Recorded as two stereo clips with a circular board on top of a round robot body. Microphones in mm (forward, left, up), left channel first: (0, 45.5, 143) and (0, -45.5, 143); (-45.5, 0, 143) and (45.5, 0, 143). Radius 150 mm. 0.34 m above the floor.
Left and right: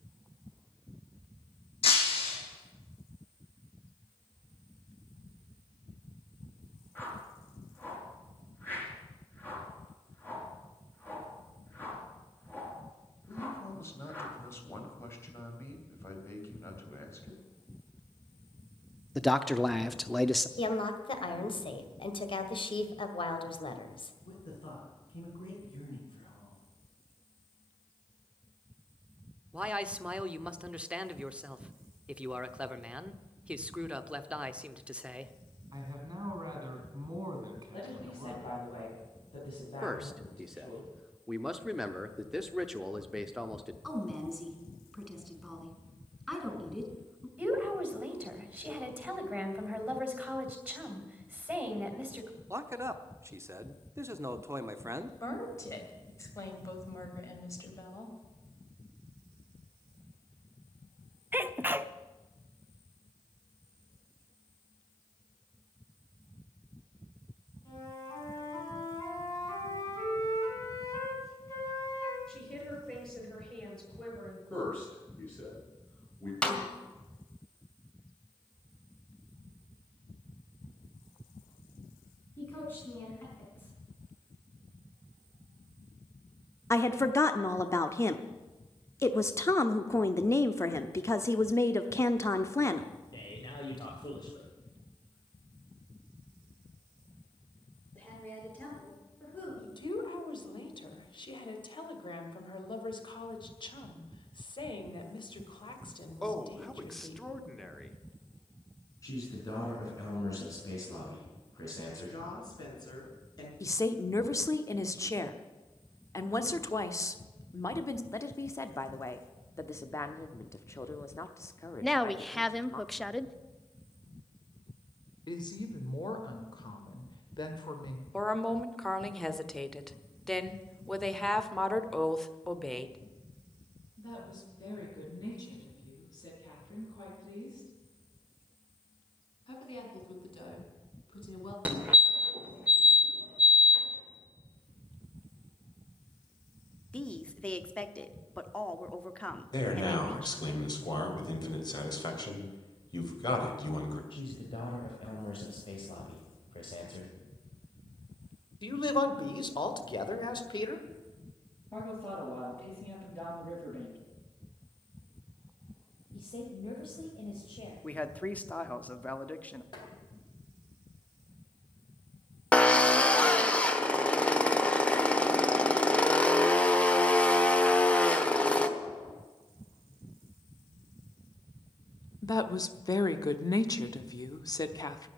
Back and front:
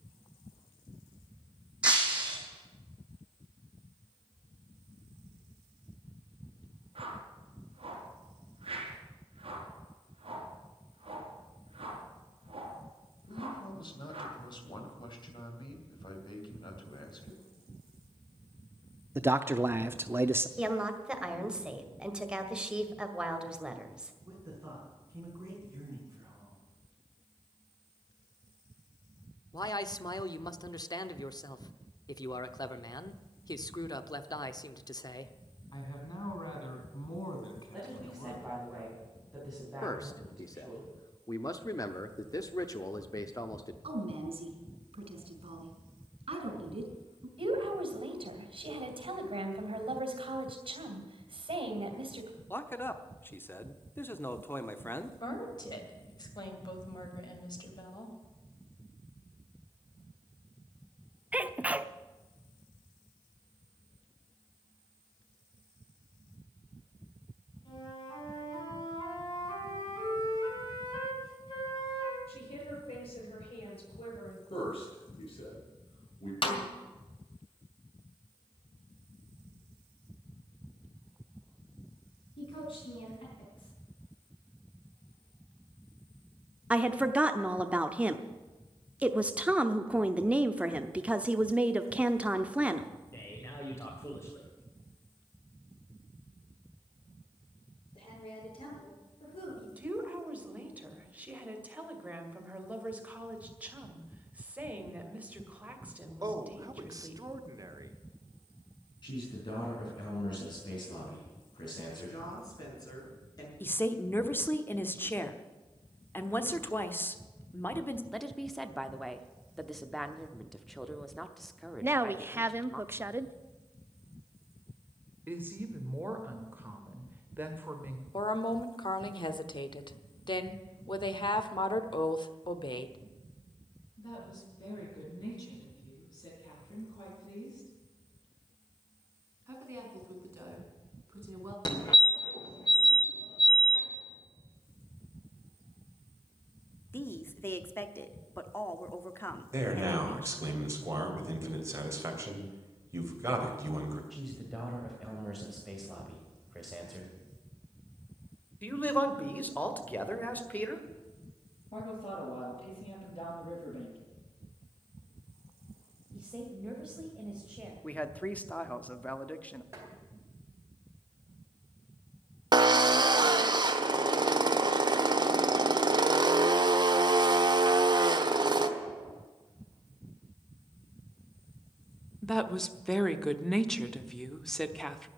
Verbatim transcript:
Not to press one question on me if I beg you not to ask it? The doctor laughed, laid aside. He unlocked the iron safe and took out the sheaf of Wilder's letters. With the thought came a great yearning for home. Why I smile you must understand of yourself. If you are a clever man, his screwed up left eye seemed to say. I have now rather more than That didn't he said, by the way, that this is First, he said. We must remember that this ritual is based almost at... Oh, Manzi, protested Polly. I don't need it. A few hours later, she had a telegram from her lover's college chum saying that Mister Lock it up, she said. This is no toy, my friend. Burnt it, exclaimed both Margaret and Mister Bell. First, he said, we... He coached me in ethics. I had forgotten all about him. It was Tom who coined the name for him because he was made of Canton flannel. Hey, now you talk foolishly. Henrietta Temple? For who? Two hours later, she had a telegram from her lover's college chum saying that Mister Claxton was Oh, how extraordinary. She's the daughter of Elmer's of Space Lobby, Chris answered. John Spencer. And he sat nervously in his chair, and once or twice, might have been... Let it be said, by the way, that this abandonment of children was not discouraged. Now we have him, Cook shouted. It is even more uncommon than for me. For a moment, Carling hesitated. Then, with a half-muttered oath, obeyed. That was very good-natured of you, said Catherine, quite pleased. Cover the apples with the dough. Put in a welcome. These they expected, but all were overcome. There now, exclaimed the squire with infinite satisfaction. You've got it, you uncr- She's the daughter of Elmer's of Space Lobby, Chris answered. Do you live on bees altogether? Asked Peter. Margot thought a while, pacing up and down the river bank. He sat nervously in his chair. We had three styles of valediction. That was very good-natured of you, said Catherine.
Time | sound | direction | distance
1.8 | breaking glass | 80° left | 3 m
7.0 | a whoosh | 20° left | 3.5 m
13.3 | a man speaking | 150° left | 3 m
19.1 | a man speaking | straight ahead | 0.8 m
20.6 | a woman speaking | 80° left | 2 m
24.2 | a man speaking | 70° left | 6 m
29.5 | a man speaking | 165° right | 1.1 m
35.7 | a man speaking | 140° right | 4.5 m
37.7 | a woman speaking | 85° left | 4.5 m
39.8 | a man speaking | 175° right | 1.0 m
43.8 | a woman speaking | straight ahead | 4 m
47.4 | a woman speaking | 5° right | 3 m
52.5 | a man speaking | 130° right | 1.2 m
55.2 | a woman speaking | 145° left | 3.5 m
61.3 | a sneeze | 55° right | 1.0 m
67.7 | a flute | 145° left | 5.5 m
72.3 | a woman speaking | 175° left | 7.5 m
74.5 | a man speaking | 160° left | 7 m
76.4 | a snare drum | 170° left | 2.5 m
82.4 | a woman speaking | 160° left | 4.5 m
86.7 | a woman speaking | 65° left | 1.0 m
93.1 | a man speaking | 125° left | 2.5 m
98.0 | a woman speaking | 160° left | 8.5 m
99.8 | a woman speaking | 75° left | 2.5 m
106.2 | a man speaking | 5° left | 1.8 m
109.0 | a man speaking | 145° left | 5 m
112.1 | a woman speaking | 130° left | 7 m
113.6 | a woman speaking | 125° left | 1.4 m
118.1 | a woman speaking | 95° left | 1.1 m
121.8 | a woman speaking | 5° left | 0.9 m
125.3 | a woman speaking | 65° left | 1.6 m
128.1 | a woman speaking | 175° left | 1.3 m
134.0 | a woman speaking | 140° left | 6 m
139.5 | a woman speaking | 65° left | 4 m
141.7 | a fire alarm | 160° right | 3 m
146.9 | a woman speaking | 155° left | 1.3 m
149.5 | a man speaking | 55° left | 3 m
154.1 | a man speaking | 90° left | 2.5 m
158.6 | a man speaking | 110° left | 1.8 m
161.7 | a man speaking | 150° left | 9 m
166.1 | a woman speaking | 80° left | 2 m
167.8 | a man speaking | 135° left | 1.1 m
169.7 | tapping | 60° left | 3.5 m
172.5 | a drill | 15° left | 1.3 m
182.2 | a woman speaking | 100° left | 1.1 m